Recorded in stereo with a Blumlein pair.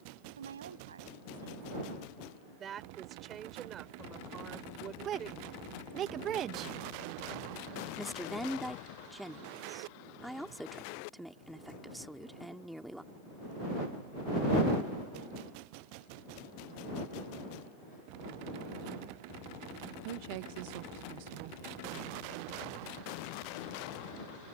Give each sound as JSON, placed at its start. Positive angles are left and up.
{"t": 0.4, "sound": "a woman speaking", "azimuth_deg": -70}
{"t": 2.6, "sound": "a woman speaking", "azimuth_deg": -25}
{"t": 5.0, "sound": "a woman speaking", "azimuth_deg": -30}
{"t": 8.0, "sound": "a woman speaking", "azimuth_deg": 0}
{"t": 20.0, "sound": "a woman speaking", "azimuth_deg": -45}